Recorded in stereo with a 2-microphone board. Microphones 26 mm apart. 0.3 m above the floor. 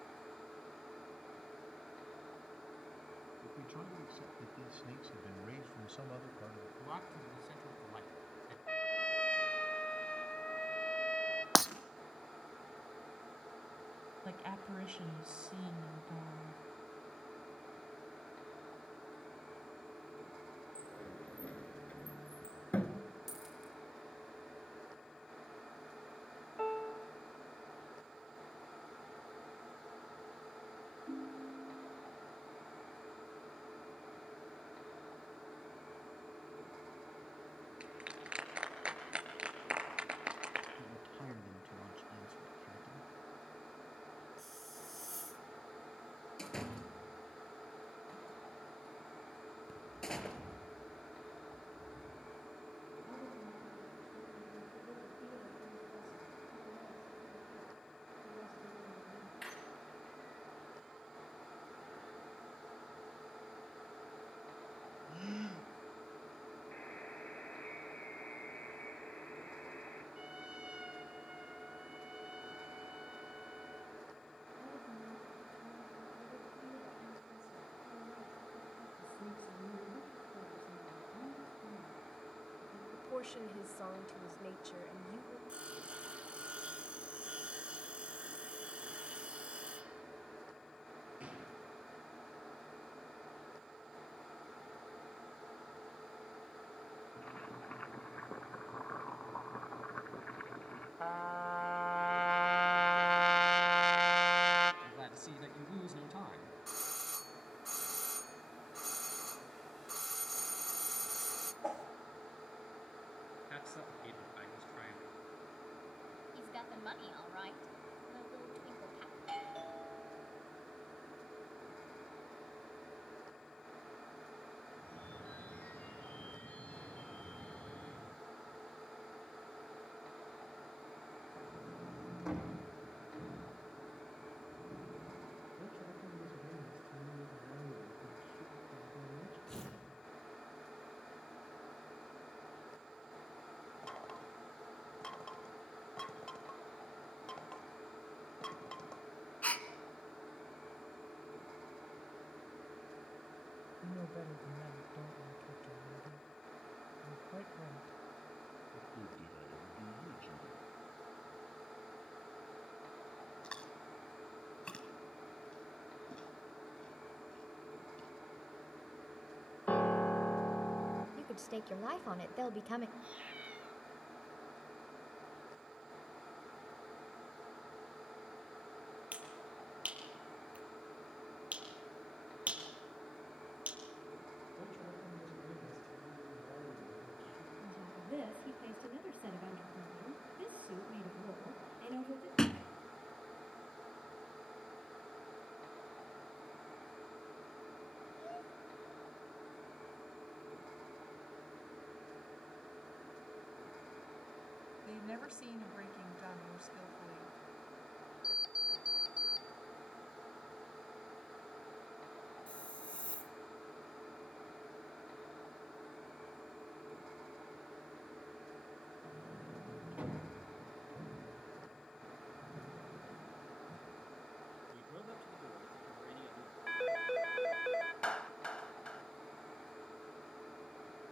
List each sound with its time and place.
3.4 s a man speaking: 65° right (ahead or behind), 2.5 m; by 6.7 s centre (ahead or behind), 1.1 m
6.8 s a man speaking: centre (ahead or behind), 2.5 m
8.7 s a trumpet: 55° left (ahead or behind), 1.3 m
11.6 s breaking glass: 5° left (ahead or behind), 1.1 m
14.2 s a woman speaking: 40° right (ahead or behind), 1.3 m
20.8 s a sliding door: 75° left (ahead or behind), 1.6 m
23.3 s a dropped coin: 5° right (ahead or behind), 7.5 m
26.6 s a piano: 10° left (ahead or behind), 0.6 m
31.1 s a ringtone: 40° right (ahead or behind), 4 m
37.8 s a clap: 55° right (ahead or behind), 4 m
40.8 s a man speaking: 35° right (ahead or behind), 2 m
44.4 s a hiss: centre (ahead or behind), 3.5 m
46.4 s a door slam: 25° left (ahead or behind), 4 m
53.0 s a woman speaking: 15° left (ahead or behind), 7.5 m
59.4 s a squeak: 10° left (ahead or behind), 6 m
65.1 s a gasp: 30° right (ahead or behind), 1.0 m
66.7 s a buzzer: 75° left (ahead or behind), 5.5 m
70.1 s a trumpet: 45° right (ahead or behind), 5.5 m
74.6 s a woman speaking: 25° right (ahead or behind), 6.5 m
79.0 s a woman speaking: 65° left (ahead or behind), 5.5 m
82.9 s a woman speaking: 15° left (ahead or behind), 0.9 m
85.5 s sawing: 50° right (ahead or behind), 0.6 m
91.2 s a gunshot: 55° right (ahead or behind), 7.5 m
97.2 s boiling: 55° left (ahead or behind), 0.6 m
101.0 s a trumpet: 15° left (ahead or behind), 1.0 m
104.8 s a man speaking: 35° right (ahead or behind), 2 m
106.7 s a doorbell: 5° left (ahead or behind), 1.5 m
111.6 s a whoosh: 25° right (ahead or behind), 5 m
113.5 s a man speaking: 35° left (ahead or behind), 4.5 m
116.3 s a woman speaking: 15° right (ahead or behind), 1.8 m
119.2 s a doorbell: 20° right (ahead or behind), 1.9 m
124.8 s a phone ringing: 75° left (ahead or behind), 3.5 m
131.3 s a sliding door: 15° right (ahead or behind), 7.5 m
135.6 s a man speaking: 55° right (ahead or behind), 3.5 m
139.5 s tearing paper: 30° left (ahead or behind), 9.5 m
143.8 s knocking: 35° left (ahead or behind), 1.3 m
149.4 s a gasp: 75° left (ahead or behind), 1.2 m
153.8 s a woman speaking: 5° left (ahead or behind), 0.9 m
158.7 s a man speaking: 65° left (ahead or behind), 4 m
163.4 s chewing: 50° left (ahead or behind), 2.0 m
169.7 s a piano: 80° left, 1.8 m
171.2 s a woman speaking: 10° left (ahead or behind), 0.9 m
173.0 s a cat meowing: 60° right (ahead or behind), 1.6 m
179.1 s a finger snap: 65° right (ahead or behind), 5.5 m
184.6 s a man speaking: 15° left (ahead or behind), 9.5 m
187.6 s a woman speaking: 80° right, 7.5 m
192.4 s a thud: 20° left (ahead or behind), 1.0 m
198.2 s a child speaking: 45° left (ahead or behind), 0.8 m
204.8 s a woman speaking: 45° right (ahead or behind), 1.9 m
208.2 s an alarm clock: 30° right (ahead or behind), 1.0 m
212.5 s a hiss: 60° left (ahead or behind), 1.5 m
219.0 s a sliding door: 80° right, 8 m
224.7 s a man speaking: 60° right (ahead or behind), 3.5 m
226.7 s a phone ringing: 5° right (ahead or behind), 0.6 m
228.0 s a clap: 45° left (ahead or behind), 1.0 m